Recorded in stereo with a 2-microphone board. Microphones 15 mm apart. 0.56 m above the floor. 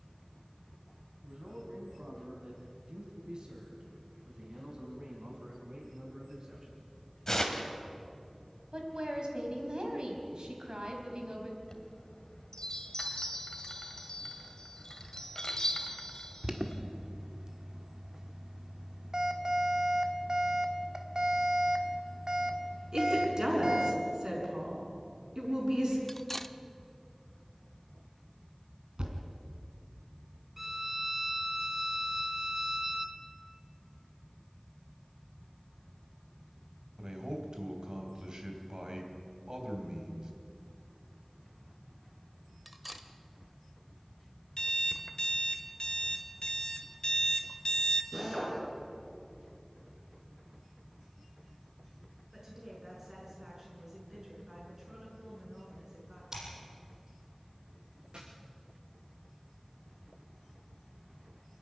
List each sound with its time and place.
1.2 s a man speaking: 75° right (ahead or behind), 3.5 m; by 6.8 s 40° right (ahead or behind), 5 m
7.3 s tearing paper: 25° left (ahead or behind), 2 m
8.7 s a woman speaking: 75° right (ahead or behind), 4 m
11.6 s a chime: 50° left (ahead or behind), 2 m
16.4 s an alarm: 40° right (ahead or behind), 1.5 m
22.9 s a woman speaking: 55° right (ahead or behind), 6 m
26.1 s cutlery clinking: 20° left (ahead or behind), 0.6 m
29.0 s a thud: 85° right, 3 m
30.6 s a violin: 15° right (ahead or behind), 1.2 m
37.0 s a man speaking: 50° right (ahead or behind), 3.5 m
42.6 s cutlery clinking: centre (ahead or behind), 1.1 m
44.6 s an alarm clock: 65° left (ahead or behind), 1.4 m
48.1 s a drill: centre (ahead or behind), 7 m
52.3 s a woman speaking: 20° right (ahead or behind), 7 m
56.3 s scissors: 35° right (ahead or behind), 7.5 m
58.1 s a dropped coin: 75° right (ahead or behind), 5.5 m